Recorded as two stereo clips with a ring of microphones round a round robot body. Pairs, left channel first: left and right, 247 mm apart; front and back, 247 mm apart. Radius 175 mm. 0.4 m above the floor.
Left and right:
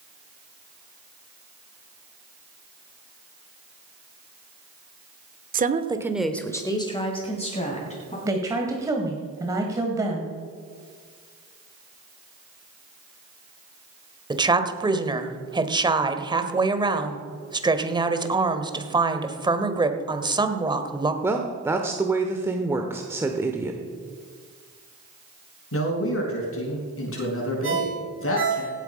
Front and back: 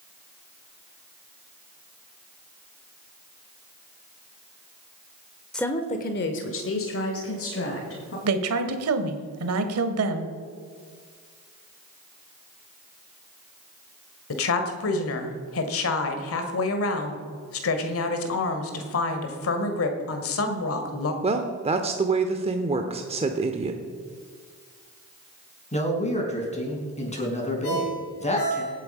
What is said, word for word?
Some of the canoes which these tribes construct, they tried to kill me, and I killed them. The trapped prisoner had shied halfway around, stretching out its arms to find a firmer grip on some rock. Lo- well, that's the way the thing works, said the idiot. No, we are drifting into another bay. That can't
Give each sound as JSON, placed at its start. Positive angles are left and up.
{"t": 5.5, "sound": "a woman speaking", "azimuth_deg": -85, "distance_m": 1.1}
{"t": 8.2, "sound": "a woman speaking", "azimuth_deg": -170, "distance_m": 1.5}
{"t": 14.3, "sound": "a woman speaking", "azimuth_deg": -20, "distance_m": 1.7}
{"t": 21.2, "sound": "a woman speaking", "azimuth_deg": -160, "distance_m": 0.8}
{"t": 25.7, "sound": "a man speaking", "azimuth_deg": 60, "distance_m": 4.5}
{"t": 27.6, "sound": "a ringtone", "azimuth_deg": -55, "distance_m": 4.5}